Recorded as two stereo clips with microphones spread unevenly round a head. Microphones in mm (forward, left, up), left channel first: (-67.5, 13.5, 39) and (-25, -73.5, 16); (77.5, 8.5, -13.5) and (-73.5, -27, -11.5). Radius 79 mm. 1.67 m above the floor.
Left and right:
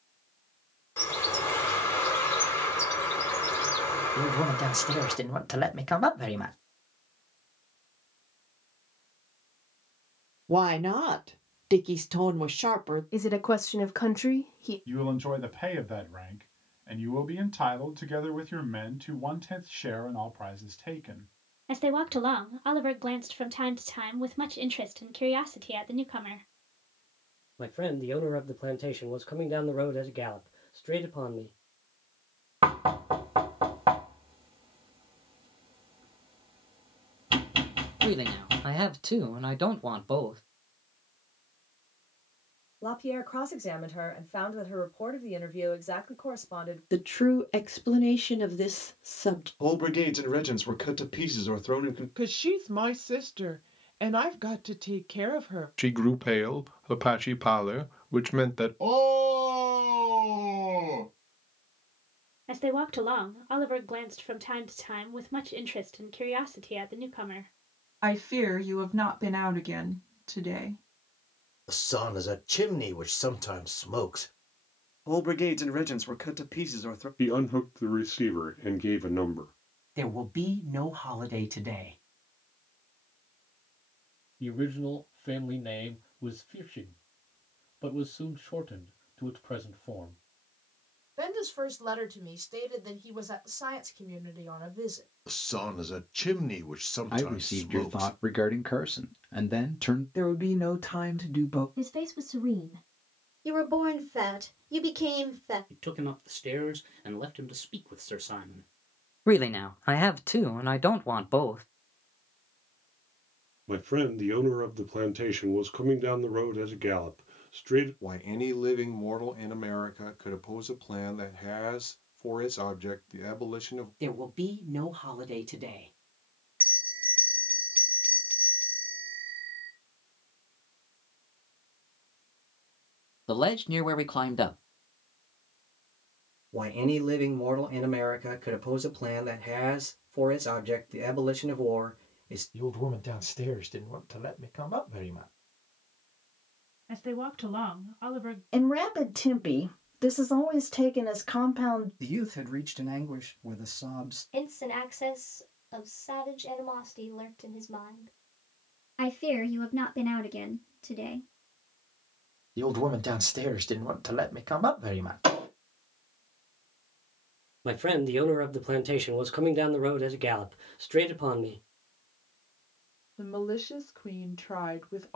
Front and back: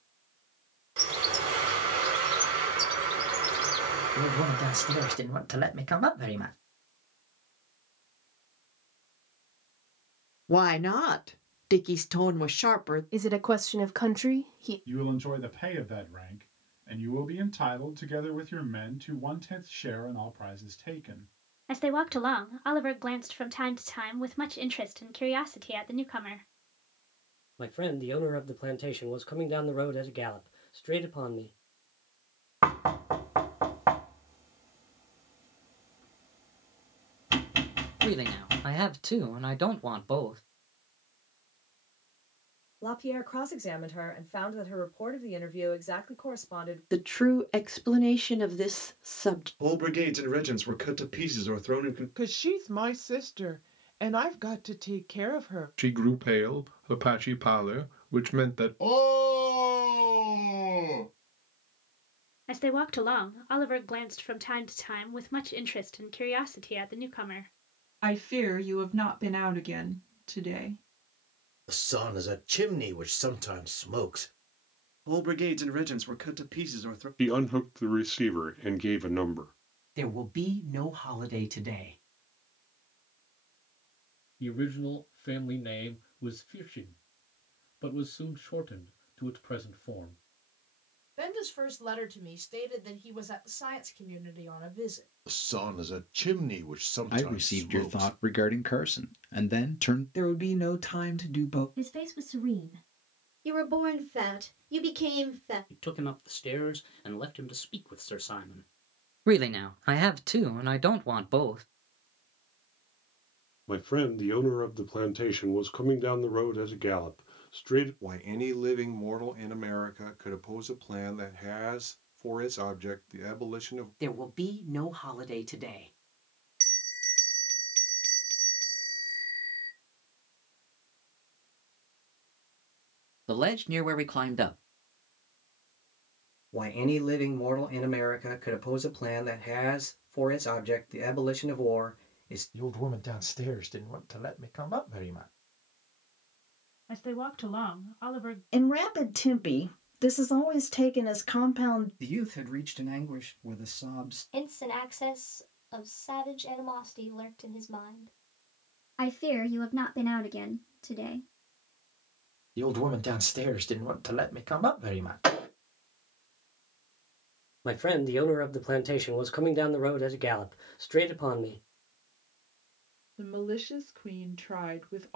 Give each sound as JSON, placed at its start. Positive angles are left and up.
{"t": 1.0, "sound": "a bird", "azimuth_deg": 155, "distance_m": 1.8}
{"t": 4.2, "sound": "a man speaking", "azimuth_deg": -160, "distance_m": 1.0}
{"t": 10.5, "sound": "a woman speaking", "azimuth_deg": -15, "distance_m": 0.5}
{"t": 13.1, "sound": "a woman speaking", "azimuth_deg": 135, "distance_m": 0.5}
{"t": 14.9, "sound": "a man speaking", "azimuth_deg": -135, "distance_m": 1.4}
{"t": 21.7, "sound": "a woman speaking", "azimuth_deg": -80, "distance_m": 0.9}
{"t": 27.6, "sound": "a man speaking", "azimuth_deg": 65, "distance_m": 0.9}
{"t": 32.6, "sound": "knocking", "azimuth_deg": -95, "distance_m": 1.4}
{"t": 38.0, "sound": "a man speaking", "azimuth_deg": -110, "distance_m": 0.8}
{"t": 42.8, "sound": "a woman speaking", "azimuth_deg": 70, "distance_m": 0.9}
{"t": 46.9, "sound": "a woman speaking", "azimuth_deg": 100, "distance_m": 0.6}
{"t": 49.6, "sound": "a man speaking", "azimuth_deg": 155, "distance_m": 0.9}
{"t": 52.2, "sound": "a woman speaking", "azimuth_deg": -105, "distance_m": 0.6}
{"t": 55.8, "sound": "a man speaking", "azimuth_deg": -155, "distance_m": 0.7}
{"t": 58.8, "sound": "a shout", "azimuth_deg": -10, "distance_m": 0.8}
{"t": 62.5, "sound": "a woman speaking", "azimuth_deg": -5, "distance_m": 0.6}
{"t": 68.0, "sound": "a woman speaking", "azimuth_deg": -125, "distance_m": 1.7}
{"t": 71.7, "sound": "a man speaking", "azimuth_deg": 165, "distance_m": 1.2}
{"t": 75.1, "sound": "a man speaking", "azimuth_deg": 180, "distance_m": 0.9}
{"t": 77.2, "sound": "a man speaking", "azimuth_deg": 100, "distance_m": 0.6}
{"t": 80.0, "sound": "a woman speaking", "azimuth_deg": -130, "distance_m": 1.5}
{"t": 84.4, "sound": "a man speaking", "azimuth_deg": 40, "distance_m": 0.7}
{"t": 91.2, "sound": "a woman speaking", "azimuth_deg": -115, "distance_m": 1.7}
{"t": 95.3, "sound": "a man speaking", "azimuth_deg": 180, "distance_m": 0.6}
{"t": 97.1, "sound": "a man speaking", "azimuth_deg": 45, "distance_m": 0.5}
{"t": 100.2, "sound": "a woman speaking", "azimuth_deg": 55, "distance_m": 0.8}
{"t": 101.8, "sound": "a woman speaking", "azimuth_deg": -120, "distance_m": 1.9}
{"t": 103.5, "sound": "a woman speaking", "azimuth_deg": -120, "distance_m": 1.5}
{"t": 105.7, "sound": "a man speaking", "azimuth_deg": -35, "distance_m": 0.8}
{"t": 109.3, "sound": "a man speaking", "azimuth_deg": 180, "distance_m": 0.5}
{"t": 113.7, "sound": "a man speaking", "azimuth_deg": -45, "distance_m": 0.7}
{"t": 118.0, "sound": "a man speaking", "azimuth_deg": 145, "distance_m": 0.7}
{"t": 124.0, "sound": "a woman speaking", "azimuth_deg": -80, "distance_m": 1.1}
{"t": 126.6, "sound": "a bell", "azimuth_deg": -140, "distance_m": 1.8}
{"t": 133.3, "sound": "a man speaking", "azimuth_deg": 150, "distance_m": 0.6}
{"t": 136.5, "sound": "a man speaking", "azimuth_deg": -45, "distance_m": 0.9}
{"t": 142.5, "sound": "a man speaking", "azimuth_deg": 80, "distance_m": 1.0}
{"t": 146.9, "sound": "a woman speaking", "azimuth_deg": -50, "distance_m": 1.5}
{"t": 148.5, "sound": "a woman speaking", "azimuth_deg": 45, "distance_m": 0.8}
{"t": 152.0, "sound": "a man speaking", "azimuth_deg": -120, "distance_m": 1.6}
{"t": 154.3, "sound": "a woman speaking", "azimuth_deg": 75, "distance_m": 1.0}
{"t": 159.0, "sound": "a woman speaking", "azimuth_deg": 85, "distance_m": 0.6}
{"t": 162.6, "sound": "a man speaking", "azimuth_deg": -110, "distance_m": 1.2}
{"t": 165.2, "sound": "a thud", "azimuth_deg": -85, "distance_m": 1.6}
{"t": 167.7, "sound": "a man speaking", "azimuth_deg": -55, "distance_m": 1.0}
{"t": 173.2, "sound": "a woman speaking", "azimuth_deg": 160, "distance_m": 1.1}